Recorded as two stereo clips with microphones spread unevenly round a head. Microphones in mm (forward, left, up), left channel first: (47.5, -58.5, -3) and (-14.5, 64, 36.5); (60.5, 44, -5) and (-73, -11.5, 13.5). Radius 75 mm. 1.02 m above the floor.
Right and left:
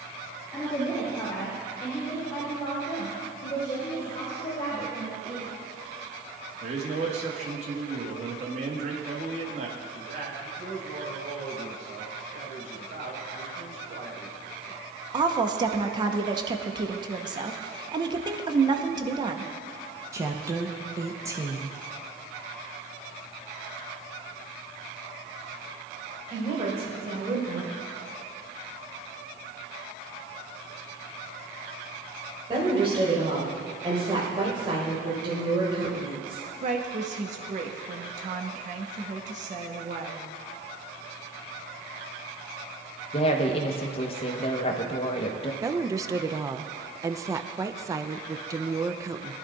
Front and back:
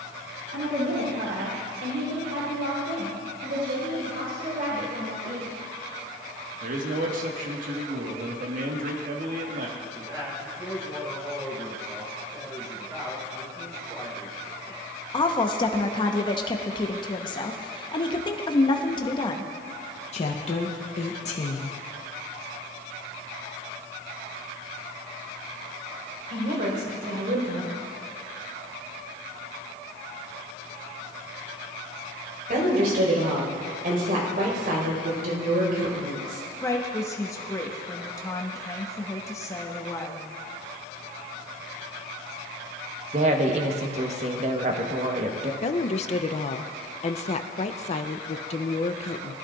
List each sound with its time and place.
0.5 s a woman speaking: 145° right, 3 m; by 5.5 s 115° right, 5.5 m
6.6 s a man speaking: 165° left, 1.6 m
9.8 s a man speaking: 135° left, 5 m
15.1 s a woman speaking: 50° left, 0.9 m
20.1 s a woman speaking: 40° left, 0.9 m
26.3 s a woman speaking: 170° left, 4.5 m
32.5 s a woman speaking: 175° left, 5 m
36.6 s a woman speaking: 80° left, 1.1 m
43.1 s a woman speaking: 105° right, 1.2 m
45.6 s a woman speaking: 40° left, 0.6 m